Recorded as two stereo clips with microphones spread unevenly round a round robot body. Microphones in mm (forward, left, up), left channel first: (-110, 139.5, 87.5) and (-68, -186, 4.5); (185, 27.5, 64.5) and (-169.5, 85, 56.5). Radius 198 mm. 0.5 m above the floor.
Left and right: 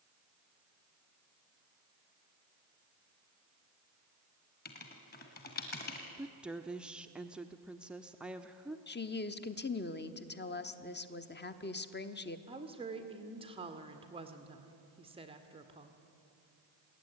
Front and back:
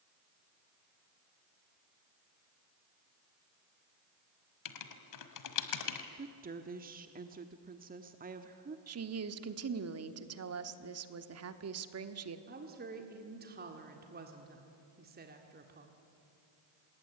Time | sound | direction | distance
4.7 | writing | 30° left | 1.6 m
6.2 | a woman speaking | 145° right | 1.0 m
8.9 | a woman speaking | 160° left | 1.3 m
12.5 | a woman speaking | 135° right | 1.8 m